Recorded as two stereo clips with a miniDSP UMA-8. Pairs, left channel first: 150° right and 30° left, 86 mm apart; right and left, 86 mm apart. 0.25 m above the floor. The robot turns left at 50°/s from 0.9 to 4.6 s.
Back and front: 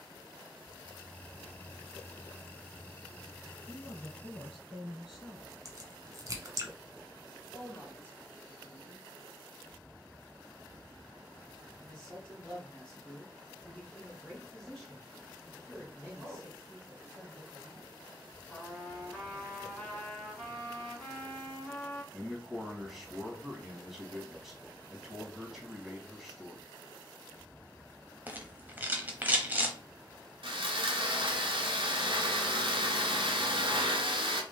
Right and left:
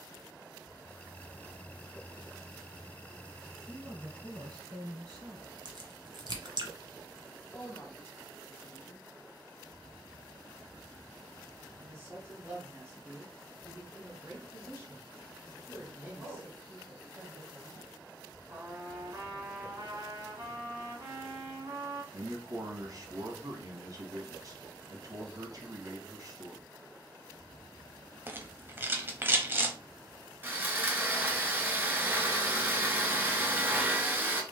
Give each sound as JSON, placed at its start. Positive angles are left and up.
{"t": 3.7, "sound": "a woman speaking", "azimuth_deg": 165, "distance_m": 2.5}
{"t": 5.7, "sound": "a crack", "azimuth_deg": 75, "distance_m": 1.1}
{"t": 7.5, "sound": "a woman speaking", "azimuth_deg": -95, "distance_m": 1.5}
{"t": 11.8, "sound": "a man speaking", "azimuth_deg": 130, "distance_m": 1.9}
{"t": 16.2, "sound": "a woman speaking", "azimuth_deg": 100, "distance_m": 1.6}
{"t": 18.5, "sound": "a trumpet", "azimuth_deg": 135, "distance_m": 2.5}
{"t": 22.1, "sound": "a man speaking", "azimuth_deg": 115, "distance_m": 1.7}
{"t": 28.3, "sound": "a rattle", "azimuth_deg": 70, "distance_m": 0.9}
{"t": 30.4, "sound": "sawing", "azimuth_deg": 25, "distance_m": 1.1}